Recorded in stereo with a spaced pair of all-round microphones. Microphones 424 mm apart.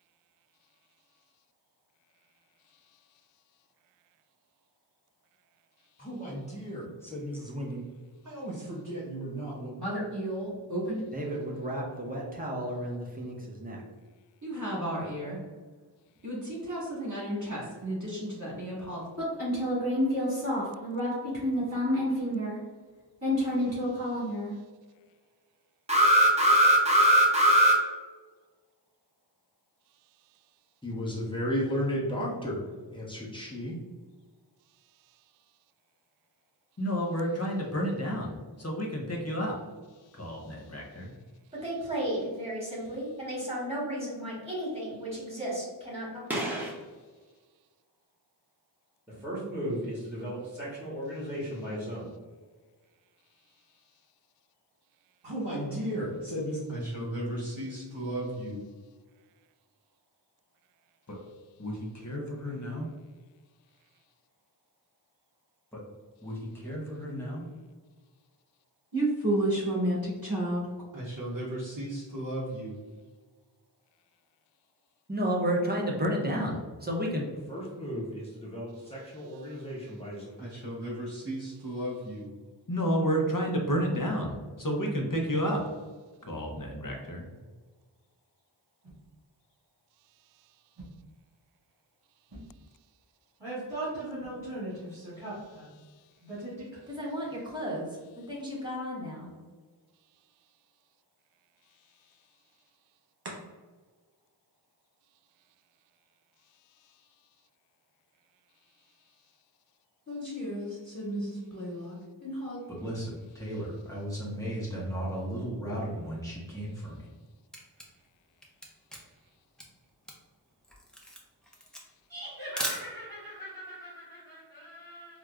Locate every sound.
6.0 s a man speaking: 20° left (ahead or behind), 1.3 m; by 9.7 s 45° right (ahead or behind), 1.4 m
9.8 s a woman speaking: 55° right (ahead or behind), 1.8 m
11.1 s a man speaking: 20° right (ahead or behind), 0.5 m
14.4 s a woman speaking: 40° right (ahead or behind), 1.2 m
19.2 s a woman speaking: 35° right (ahead or behind), 2.0 m
25.9 s an alarm: 15° right (ahead or behind), 0.6 m
30.8 s a man speaking: 10° left (ahead or behind), 0.8 m
36.8 s a man speaking: 35° left (ahead or behind), 0.7 m
41.5 s a woman speaking: 15° right (ahead or behind), 1.3 m
46.3 s a gunshot: 5° right (ahead or behind), 0.7 m
49.1 s a man speaking: 5° right (ahead or behind), 0.9 m
55.2 s a man speaking: 60° right (ahead or behind), 1.2 m
56.7 s a man speaking: 35° right (ahead or behind), 1.6 m
61.1 s a man speaking: 40° left (ahead or behind), 0.7 m
65.7 s a man speaking: 5° left (ahead or behind), 0.9 m
68.9 s a woman speaking: 50° right (ahead or behind), 1.9 m
70.9 s a man speaking: 45° right (ahead or behind), 0.7 m
75.1 s a man speaking: 20° right (ahead or behind), 0.6 m
77.3 s a man speaking: 15° left (ahead or behind), 0.6 m
80.4 s a man speaking: 60° right (ahead or behind), 1.7 m
82.7 s a man speaking: 45° left (ahead or behind), 0.6 m
88.8 s a whoosh: 75° right (ahead or behind), 1.8 m
93.4 s a woman speaking: 70° right (ahead or behind), 1.9 m
96.9 s a woman speaking: 10° right (ahead or behind), 0.8 m
103.2 s chopping: 60° right (ahead or behind), 0.7 m
110.1 s a woman speaking: 25° left (ahead or behind), 1.2 m
112.7 s a man speaking: 10° left (ahead or behind), 0.8 m
117.5 s a camera shutter: centre (ahead or behind), 0.5 m
122.1 s laughter: 50° right (ahead or behind), 1.5 m